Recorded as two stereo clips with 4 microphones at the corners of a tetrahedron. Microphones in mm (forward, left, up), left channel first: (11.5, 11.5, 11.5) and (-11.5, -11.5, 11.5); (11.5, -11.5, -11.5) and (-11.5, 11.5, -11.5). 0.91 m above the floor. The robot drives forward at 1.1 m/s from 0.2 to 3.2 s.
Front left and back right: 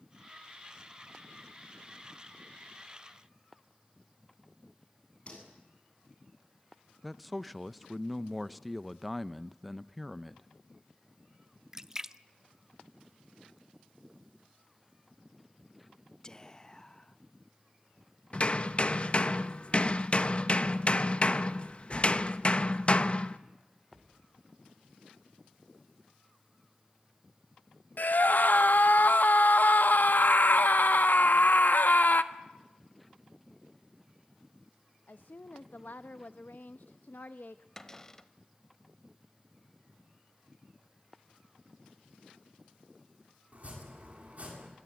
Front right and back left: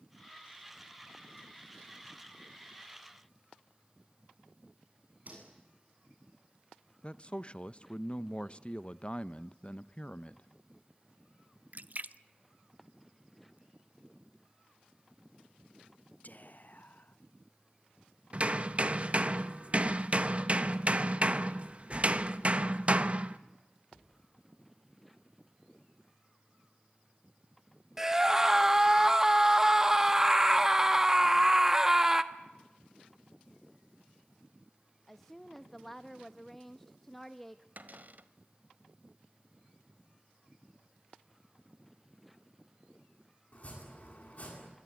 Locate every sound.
5.3 s a whoosh: 95° left, 8.5 m
7.0 s a man speaking: 45° right, 0.6 m
11.7 s a splash: 155° left, 0.6 m
16.2 s whispering: 20° right, 0.6 m
18.3 s hammering: 95° left, 0.8 m
23.9 s a thud: 150° right, 6.5 m
28.0 s a scream: 60° left, 1.4 m
35.1 s a woman speaking: 40° left, 0.7 m
37.8 s a cupboard door: 115° left, 1.2 m
43.5 s chopping: 90° right, 9.5 m